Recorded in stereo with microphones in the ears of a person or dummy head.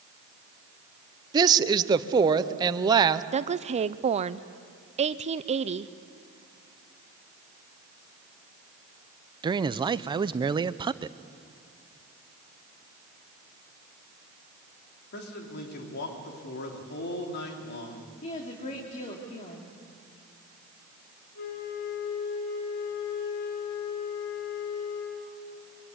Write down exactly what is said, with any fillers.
This is the fourth and last. Douglas Haig born, eighteen eighty. During his life, I was merely a puppet. President Lincoln walked the floor the whole night long. He has a great deal of feeling.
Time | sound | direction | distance
1.3 | a woman speaking | 20° right (ahead or behind) | 0.9 m
3.3 | a woman speaking | 30° right (ahead or behind) | 0.7 m
9.4 | a man speaking | 20° right (ahead or behind) | 0.5 m
15.1 | a man speaking | 55° left (ahead or behind) | 3 m
18.2 | a woman speaking | 35° left (ahead or behind) | 2.5 m
21.4 | a flute | 50° left (ahead or behind) | 4.5 m